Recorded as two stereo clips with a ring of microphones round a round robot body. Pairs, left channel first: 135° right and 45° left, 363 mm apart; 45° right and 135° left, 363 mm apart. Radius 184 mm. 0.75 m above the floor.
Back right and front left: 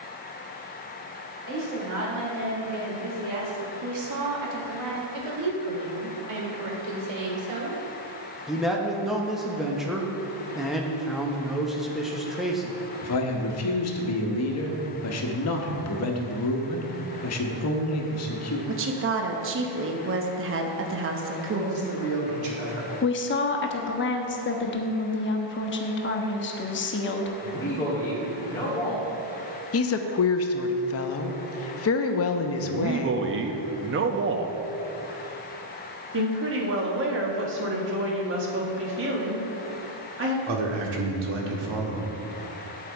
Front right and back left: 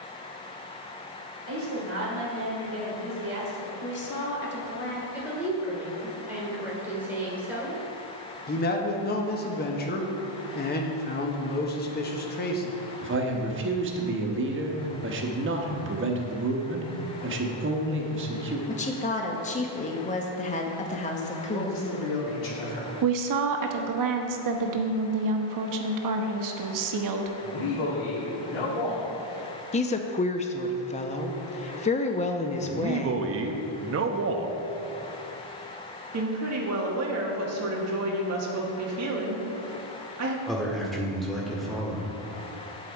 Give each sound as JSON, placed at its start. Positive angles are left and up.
{"t": 1.5, "sound": "a woman speaking", "azimuth_deg": 80, "distance_m": 3.5}
{"t": 3.8, "sound": "a woman speaking", "azimuth_deg": 10, "distance_m": 1.8}
{"t": 5.1, "sound": "a woman speaking", "azimuth_deg": 50, "distance_m": 2.5}
{"t": 8.5, "sound": "a man speaking", "azimuth_deg": -45, "distance_m": 1.0}
{"t": 13.0, "sound": "a man speaking", "azimuth_deg": -175, "distance_m": 1.1}
{"t": 18.7, "sound": "a woman speaking", "azimuth_deg": 15, "distance_m": 0.8}
{"t": 21.5, "sound": "a man speaking", "azimuth_deg": 10, "distance_m": 2.5}
{"t": 23.0, "sound": "a woman speaking", "azimuth_deg": 170, "distance_m": 0.9}
{"t": 27.4, "sound": "a man speaking", "azimuth_deg": -55, "distance_m": 1.7}
{"t": 29.7, "sound": "a woman speaking", "azimuth_deg": -110, "distance_m": 0.7}
{"t": 32.6, "sound": "a man speaking", "azimuth_deg": 95, "distance_m": 0.7}
{"t": 36.1, "sound": "a woman speaking", "azimuth_deg": 95, "distance_m": 1.7}
{"t": 40.5, "sound": "a man speaking", "azimuth_deg": 45, "distance_m": 1.7}